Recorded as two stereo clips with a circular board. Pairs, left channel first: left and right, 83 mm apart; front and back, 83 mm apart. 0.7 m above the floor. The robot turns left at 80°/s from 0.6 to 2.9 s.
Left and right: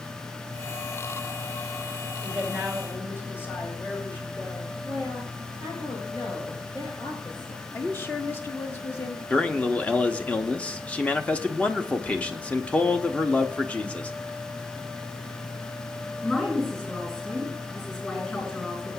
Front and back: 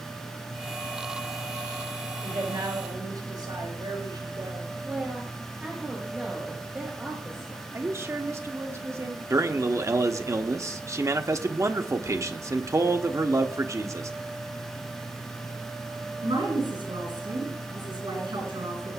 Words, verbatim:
And then now we need to decide where we can go. Well, I don't know. They're opposite. Are you sure Mister Woods was in? During little Ella's illness, she manifested wonderful patience and told of her love for Jesus. My Missus Ralston, Missus White helped her off with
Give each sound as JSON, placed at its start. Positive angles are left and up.
{"t": 2.2, "sound": "a man speaking", "azimuth_deg": -155, "distance_m": 4.5}
{"t": 4.8, "sound": "a woman speaking", "azimuth_deg": 95, "distance_m": 4.5}
{"t": 7.7, "sound": "a woman speaking", "azimuth_deg": 140, "distance_m": 1.5}
{"t": 9.3, "sound": "a man speaking", "azimuth_deg": 155, "distance_m": 0.9}
{"t": 16.2, "sound": "a woman speaking", "azimuth_deg": 165, "distance_m": 8.5}